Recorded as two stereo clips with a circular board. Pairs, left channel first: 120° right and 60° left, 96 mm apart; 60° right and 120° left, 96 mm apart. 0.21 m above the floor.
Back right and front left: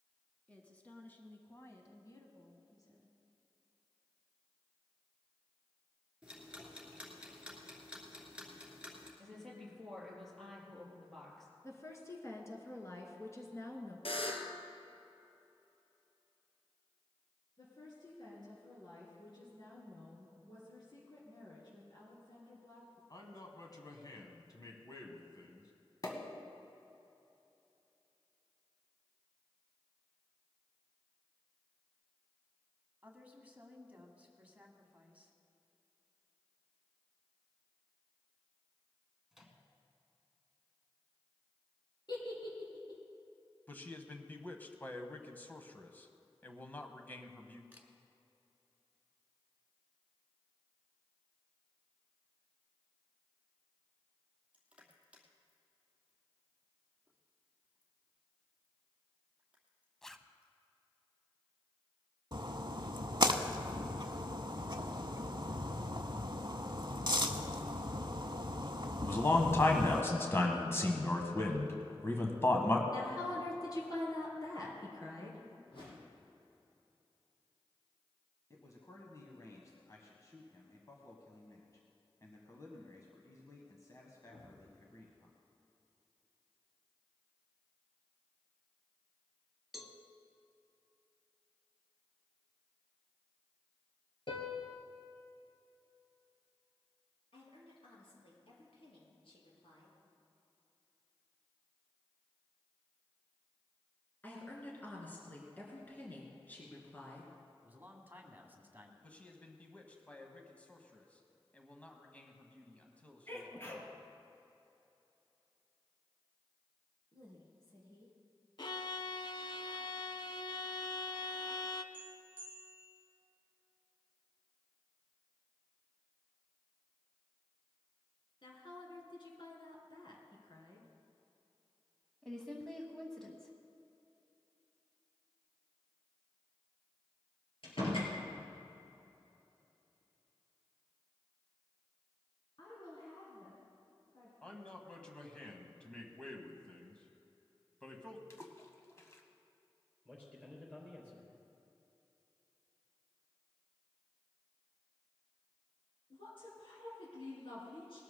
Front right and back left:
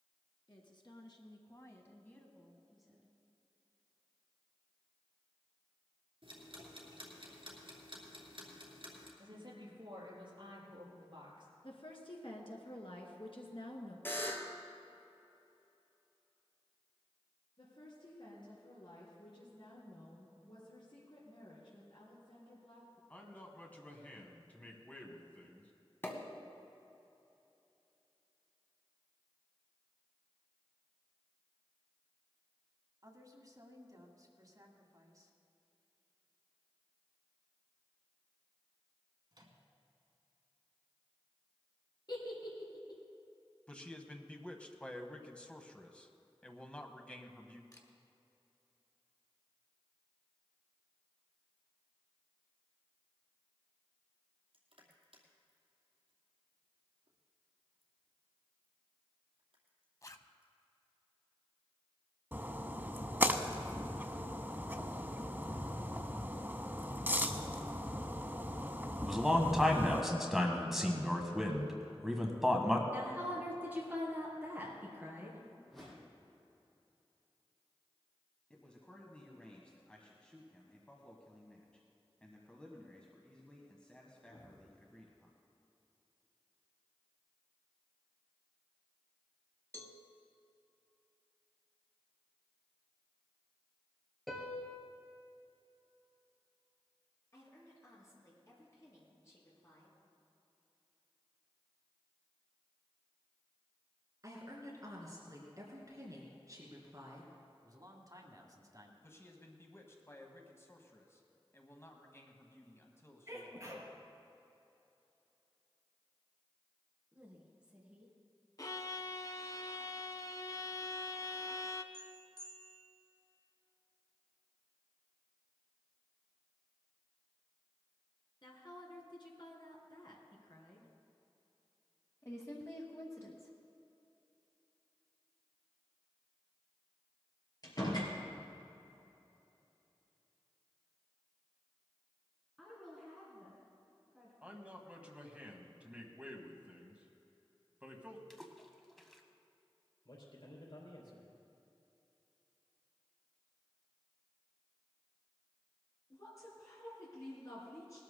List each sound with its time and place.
0.5 s a woman speaking: 45° right, 2 m; by 3.1 s 160° right, 1.8 m
6.2 s ticking: 135° left, 2.5 m
9.2 s a woman speaking: 155° left, 4 m
11.6 s a woman speaking: 65° right, 2.5 m
14.1 s a buzzer: 130° right, 1.4 m
17.6 s a woman speaking: 85° right, 3 m
23.1 s a man speaking: 125° right, 1.9 m
26.0 s a pop: 115° right, 1.8 m
33.0 s a woman speaking: 125° left, 1.8 m
39.3 s a microwave: 145° left, 1.8 m
42.1 s a giggle: 90° right, 2.5 m
43.7 s a man speaking: 110° right, 1.0 m
47.7 s a camera shutter: 10° right, 1.5 m
54.5 s crushing: 135° left, 2.5 m
60.0 s a zipper: 35° right, 0.6 m
62.3 s a splash: 55° left, 0.7 m
69.0 s a man speaking: 155° right, 1.5 m
72.9 s a woman speaking: 170° right, 4 m
75.7 s a whoosh: 145° right, 4.5 m
78.5 s a man speaking: 130° right, 1.5 m
84.3 s an explosion: 110° right, 4 m
89.7 s a cowbell: 25° right, 1.5 m
94.3 s a piano: 150° right, 2 m
97.3 s a woman speaking: 120° right, 5.5 m
104.2 s a woman speaking: 170° left, 2.5 m
107.6 s a man speaking: 115° left, 1.7 m
109.0 s a man speaking: 65° right, 1.4 m
113.3 s a sneeze: straight behind, 4.5 m
117.1 s a woman speaking: 160° right, 3.5 m
118.6 s a violin: 100° right, 0.6 m
121.9 s a bell: 20° right, 2.5 m
128.4 s a woman speaking: 90° right, 3 m
132.2 s a woman speaking: 40° right, 1.1 m
137.6 s a door slam: 105° right, 3.5 m
142.6 s a woman speaking: 145° right, 3 m
144.4 s a man speaking: 175° left, 1.6 m
148.3 s a splash: 145° right, 1.4 m
150.1 s a man speaking: 40° right, 4 m
156.1 s a woman speaking: 110° right, 3 m